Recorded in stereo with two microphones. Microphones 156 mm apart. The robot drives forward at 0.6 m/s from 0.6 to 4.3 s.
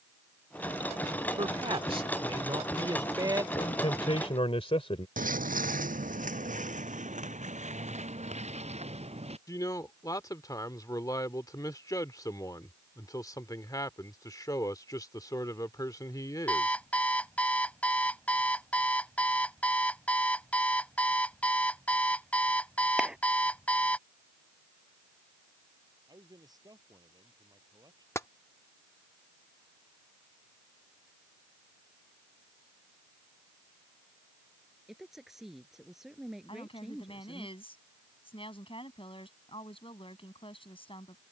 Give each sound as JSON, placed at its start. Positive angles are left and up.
{"t": 1.4, "sound": "a man speaking", "side_deg": -40}
{"t": 3.5, "sound": "a man speaking", "side_deg": 35}
{"t": 5.2, "sound": "footsteps", "side_deg": -60}
{"t": 9.5, "sound": "a man speaking", "side_deg": 25}
{"t": 16.5, "sound": "an alarm clock", "side_deg": 10}
{"t": 23.0, "sound": "a clap", "side_deg": -5}
{"t": 26.1, "sound": "a man speaking", "side_deg": -25}
{"t": 28.1, "sound": "tapping", "side_deg": 20}
{"t": 34.9, "sound": "a woman speaking", "side_deg": 0}
{"t": 36.5, "sound": "a woman speaking", "side_deg": 35}